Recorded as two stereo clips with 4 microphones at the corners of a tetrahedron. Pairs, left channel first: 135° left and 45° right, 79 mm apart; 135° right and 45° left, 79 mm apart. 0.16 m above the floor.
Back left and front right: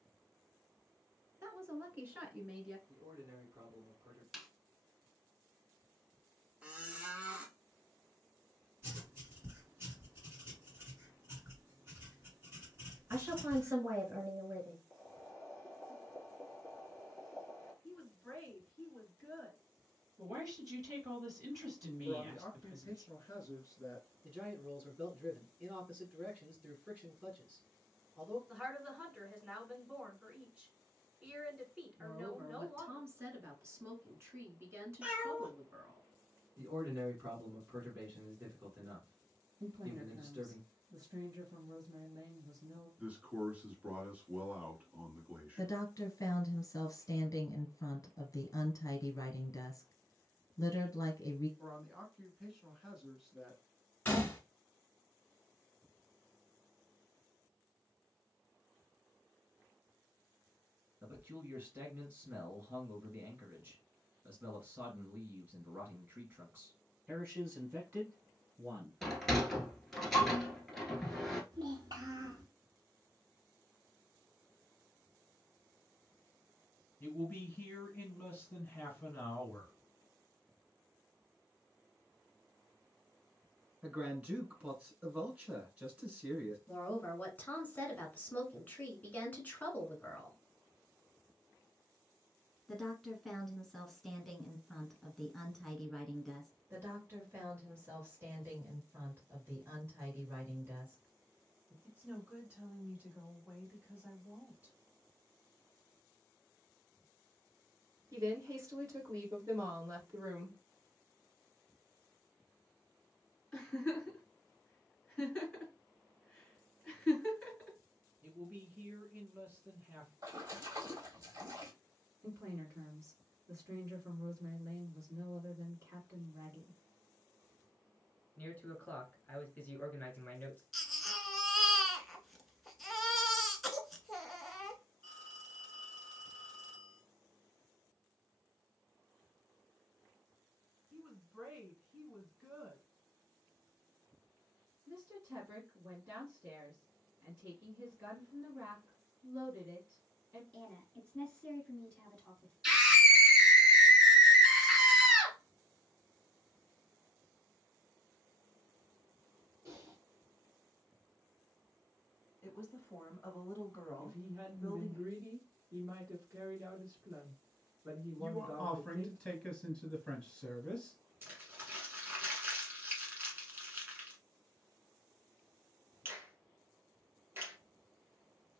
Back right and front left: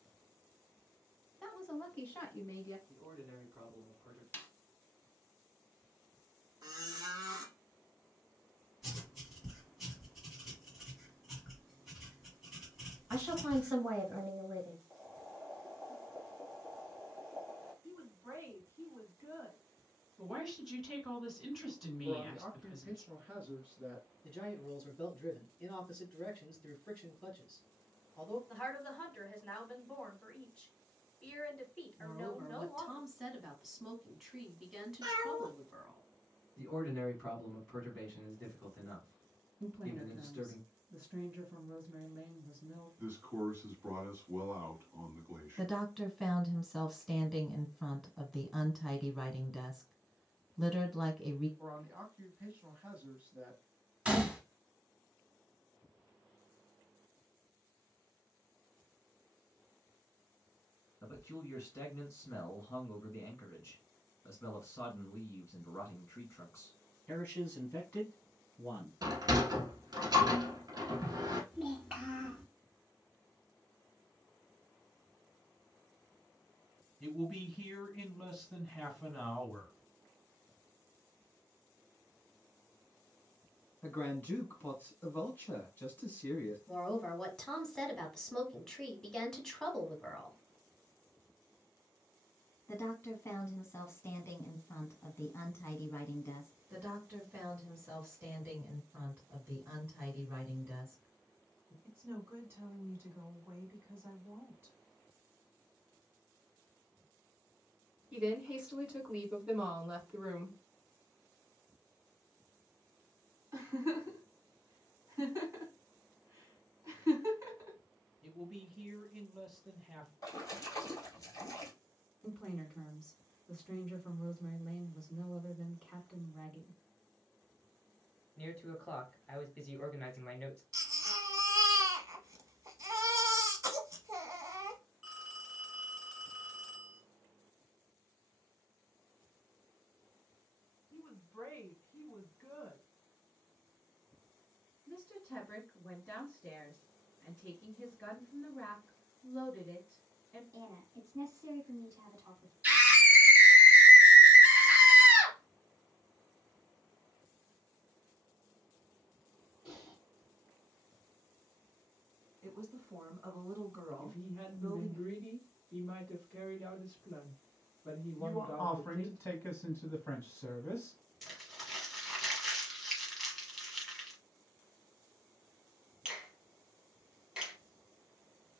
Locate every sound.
1.4 s a woman speaking: 60° right, 1.2 m; by 2.8 s 120° right, 1.3 m
2.9 s a man speaking: 55° right, 2 m
4.3 s a snare drum: 130° right, 0.6 m
6.6 s a squeak: 25° left, 1.1 m
8.8 s writing: 40° right, 1.7 m
13.1 s a woman speaking: 15° right, 1.9 m
14.9 s boiling: 55° left, 1.5 m
17.8 s a woman speaking: 60° left, 1.9 m
20.2 s a woman speaking: 40° right, 2.5 m
22.0 s a man speaking: 110° left, 1.5 m
24.2 s a man speaking: 85° right, 1.0 m
28.5 s a woman speaking: 95° right, 1.0 m
32.0 s a woman speaking: 35° right, 1.3 m
35.0 s a cat meowing: 25° left, 1.0 m
36.6 s a man speaking: 50° right, 1.6 m
39.6 s a woman speaking: 25° right, 2.0 m
43.0 s a man speaking: 10° left, 1.4 m
45.6 s a woman speaking: 135° left, 1.4 m
51.6 s a man speaking: 40° left, 1.0 m
54.0 s a gunshot: 105° left, 1.2 m
61.0 s a man speaking: 90° right, 2 m
67.1 s a man speaking: 80° right, 1.3 m
69.0 s a sliding door: 50° left, 1.0 m
71.5 s a child speaking: 45° right, 1.8 m
77.0 s a man speaking: 135° left, 1.7 m
83.8 s a man speaking: 95° right, 1.3 m
86.7 s a woman speaking: 155° left, 1.1 m
92.7 s a woman speaking: 140° right, 1.1 m
96.7 s a woman speaking: 15° right, 1.9 m
101.8 s a woman speaking: 15° left, 1.8 m
108.1 s a woman speaking: 25° right, 1.7 m
113.5 s a giggle: 60° left, 1.8 m
118.2 s a man speaking: 40° right, 1.0 m
120.2 s a splash: 90° right, 1.3 m
122.2 s a woman speaking: 55° right, 2.0 m
128.4 s a man speaking: 170° left, 1.1 m
130.7 s a baby crying: 45° left, 0.7 m
135.0 s a phone ringing: 40° right, 1.7 m
140.9 s a woman speaking: 125° right, 1.4 m
144.9 s a woman speaking: 75° right, 1.9 m
150.5 s a woman speaking: 65° left, 1.6 m
152.6 s a scream: 30° left, 1.1 m
159.7 s typing on a keyboard: 35° right, 2 m
162.4 s a woman speaking: 80° left, 1.3 m
164.0 s a woman speaking: 55° right, 1.3 m
168.2 s a man speaking: 150° right, 1.2 m
171.2 s crumpling: 45° right, 1.0 m
176.1 s a finger snap: 25° right, 0.9 m